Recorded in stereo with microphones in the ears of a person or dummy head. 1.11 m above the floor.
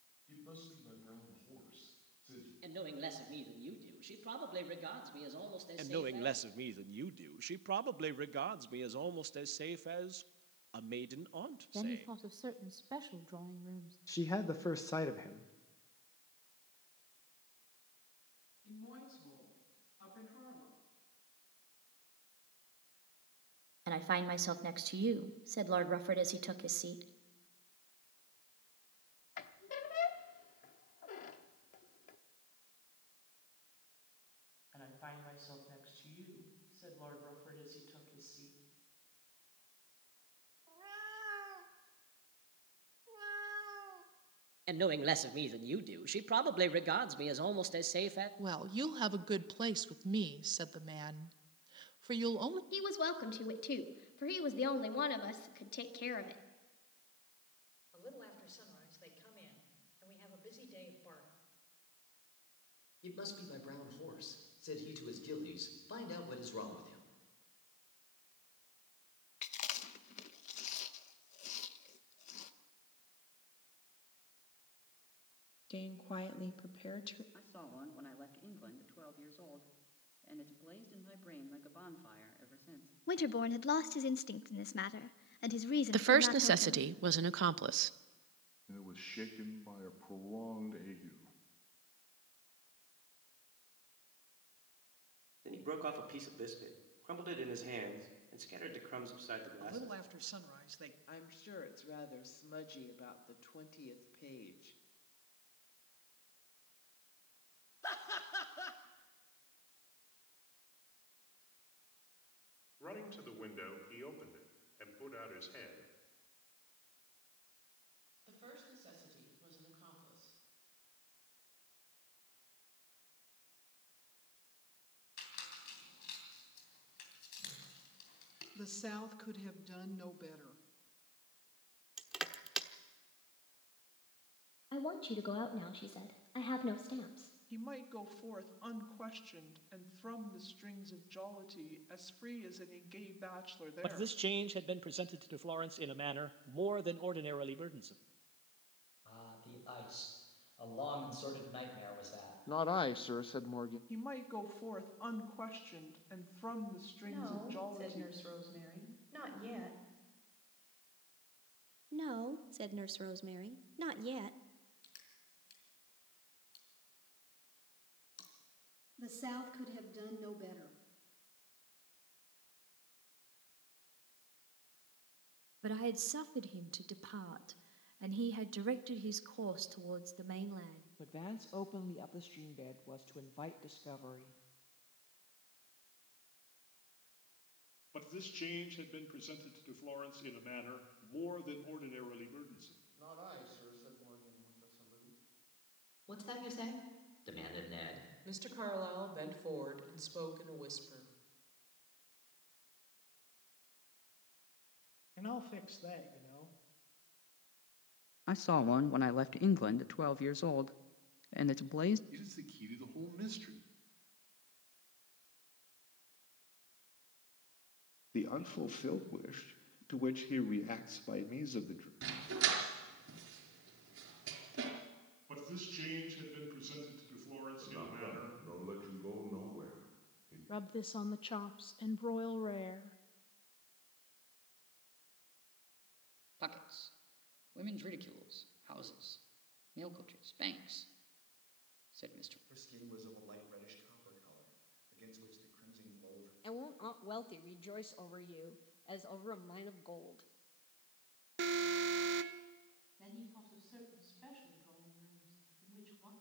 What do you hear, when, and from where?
0.3 s a man speaking: 5° left (ahead or behind), 5 m
2.6 s a man speaking: 45° right (ahead or behind), 2 m
5.8 s a man speaking: 60° right (ahead or behind), 0.6 m
11.7 s a woman speaking: 25° right (ahead or behind), 0.9 m
14.1 s a man speaking: 10° left (ahead or behind), 1.1 m
18.6 s a woman speaking: 80° left, 9.5 m
23.9 s a woman speaking: 65° right (ahead or behind), 1.2 m
29.4 s a squeak: 45° left (ahead or behind), 0.9 m
34.7 s a woman speaking: 10° left (ahead or behind), 7 m
40.7 s a cat meowing: 15° right (ahead or behind), 1.7 m
44.7 s a man speaking: 55° right (ahead or behind), 0.9 m
48.4 s a woman speaking: 20° right (ahead or behind), 0.7 m
52.7 s a woman speaking: 60° left (ahead or behind), 1.7 m
57.9 s a man speaking: 20° left (ahead or behind), 5.5 m
63.0 s a man speaking: 85° left, 5 m
69.4 s chewing: 45° left (ahead or behind), 0.9 m
75.7 s a woman speaking: 35° left (ahead or behind), 1.6 m
77.3 s a man speaking: 15° left (ahead or behind), 3 m
83.1 s a woman speaking: 45° left (ahead or behind), 0.6 m
85.9 s a woman speaking: 65° right (ahead or behind), 0.7 m
88.7 s a man speaking: centre (ahead or behind), 1.5 m
95.5 s a man speaking: 50° right (ahead or behind), 3 m
99.6 s a man speaking: 80° right, 1.7 m
101.1 s a woman speaking: 50° left (ahead or behind), 1.8 m
107.8 s laughter: 20° left (ahead or behind), 2.5 m
112.8 s a man speaking: 15° left (ahead or behind), 5 m
118.3 s a woman speaking: 40° right (ahead or behind), 6 m
125.2 s a squeak: 55° left (ahead or behind), 3 m
128.6 s a woman speaking: 5° left (ahead or behind), 1.9 m
132.0 s crushing: 5° left (ahead or behind), 1.1 m
134.7 s a woman speaking: 20° left (ahead or behind), 1.5 m
137.5 s a woman speaking: 5° left (ahead or behind), 2 m
143.8 s a man speaking: 35° right (ahead or behind), 0.7 m
149.1 s a man speaking: 30° left (ahead or behind), 6 m
152.5 s a man speaking: 20° left (ahead or behind), 0.8 m
153.9 s a woman speaking: 10° left (ahead or behind), 2.5 m
157.0 s a woman speaking: 10° right (ahead or behind), 5.5 m
161.9 s a woman speaking: 30° right (ahead or behind), 0.9 m
164.8 s crushing: 65° left (ahead or behind), 4 m
169.0 s a woman speaking: 10° right (ahead or behind), 2 m
175.6 s a woman speaking: 80° right, 1.1 m
181.0 s a woman speaking: 20° left (ahead or behind), 0.8 m
187.9 s a man speaking: 35° left (ahead or behind), 2.5 m
193.0 s a man speaking: 40° right (ahead or behind), 5 m
196.1 s a man speaking: 35° left (ahead or behind), 4 m
198.2 s a woman speaking: 15° right (ahead or behind), 3.5 m
205.2 s a man speaking: 40° left (ahead or behind), 1.9 m
208.3 s a man speaking: 60° left (ahead or behind), 0.6 m
212.1 s a man speaking: 65° right (ahead or behind), 2.0 m
218.1 s a man speaking: 40° left (ahead or behind), 1.3 m
222.0 s a dog barking: 70° right (ahead or behind), 4.5 m
225.3 s a man speaking: 50° right (ahead or behind), 7.5 m
227.6 s a man speaking: 20° right (ahead or behind), 4.5 m
230.5 s a woman speaking: 20° left (ahead or behind), 0.7 m
236.4 s a man speaking: 25° right (ahead or behind), 1.6 m
242.5 s a man speaking: 75° right (ahead or behind), 5 m
246.4 s a woman speaking: 20° left (ahead or behind), 1.2 m
251.4 s an alarm: 70° right (ahead or behind), 1.0 m
253.0 s a woman speaking: 5° right (ahead or behind), 9.5 m